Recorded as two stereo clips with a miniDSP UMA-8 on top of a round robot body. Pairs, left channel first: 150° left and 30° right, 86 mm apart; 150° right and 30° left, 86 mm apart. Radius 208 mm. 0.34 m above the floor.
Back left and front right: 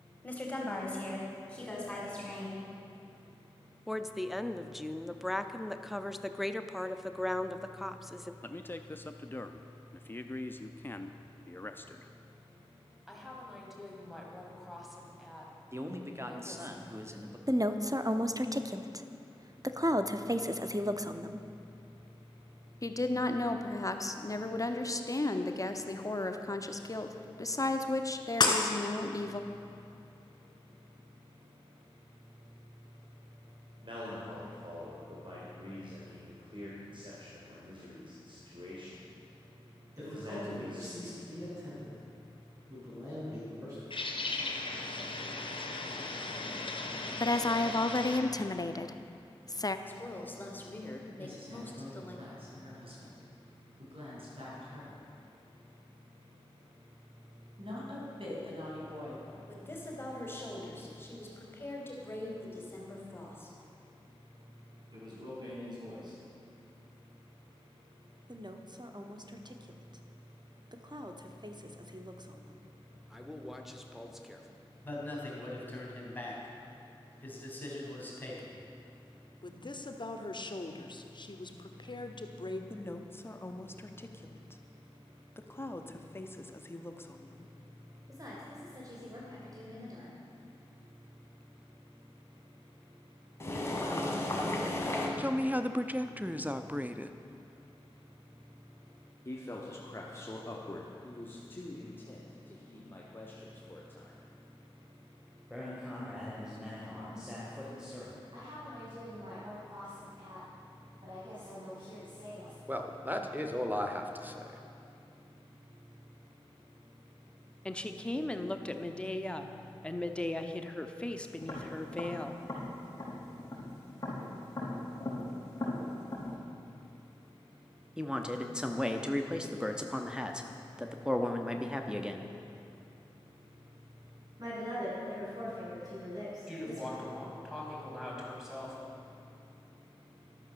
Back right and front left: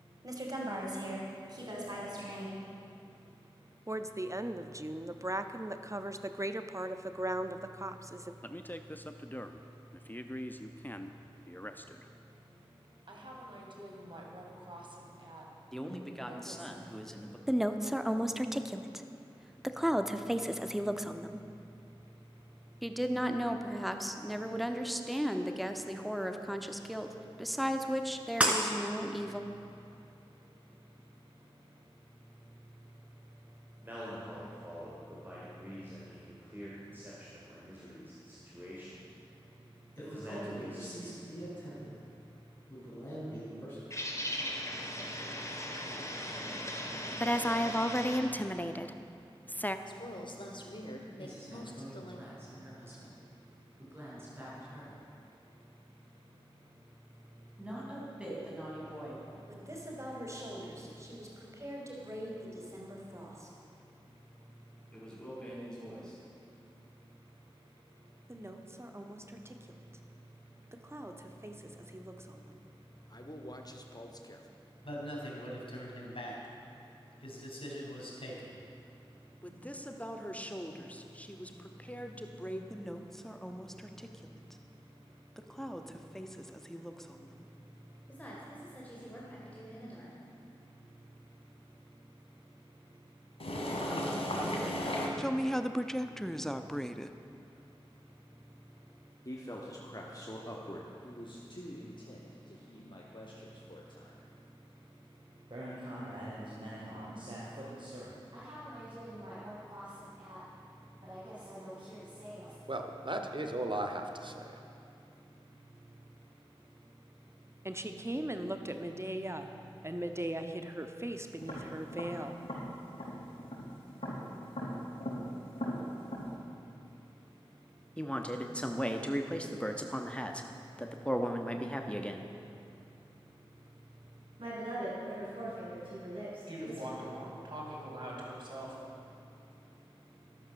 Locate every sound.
0.2 s a woman speaking: 75° left, 2.5 m; by 2.6 s 70° left, 5 m
3.9 s a woman speaking: 55° left, 0.9 m
8.4 s a man speaking: 175° left, 0.9 m
13.1 s a woman speaking: 55° left, 3 m
15.7 s a man speaking: 65° right, 1.7 m
17.5 s a woman speaking: 55° right, 1.0 m
22.8 s a woman speaking: 120° left, 1.3 m
28.4 s breaking glass: 105° left, 1.1 m
33.8 s a man speaking: 35° right, 3 m
40.0 s a man speaking: 85° right, 6 m
43.9 s a bird: 155° left, 1.8 m
47.2 s a woman speaking: 145° left, 1.0 m
49.9 s a woman speaking: 145° right, 2.5 m
51.2 s a woman speaking: 35° right, 6 m
57.6 s a woman speaking: 50° right, 5 m
59.5 s a woman speaking: 85° left, 3.5 m
64.9 s a man speaking: 70° right, 6.5 m
68.3 s a woman speaking: 25° right, 1.5 m
73.1 s a man speaking: 115° right, 1.6 m
74.8 s a man speaking: 140° right, 3.5 m
79.4 s a woman speaking: 135° left, 1.4 m
82.7 s a woman speaking: 130° left, 1.3 m
88.1 s a woman speaking: 75° right, 2.5 m
93.4 s boiling: 150° right, 1.9 m
95.2 s a woman speaking: 70° right, 0.9 m
99.2 s a man speaking: 170° right, 1.7 m
101.0 s a man speaking: 145° right, 1.8 m
105.5 s a man speaking: 50° left, 3 m
108.3 s a woman speaking: 5° right, 5 m
112.7 s a man speaking: 35° left, 1.4 m
117.7 s a woman speaking: 75° left, 1.2 m
121.4 s tapping: 155° right, 4.5 m
128.0 s a man speaking: 95° right, 1.4 m
134.4 s a woman speaking: 15° left, 6.5 m
136.5 s a woman speaking: 55° left, 4.5 m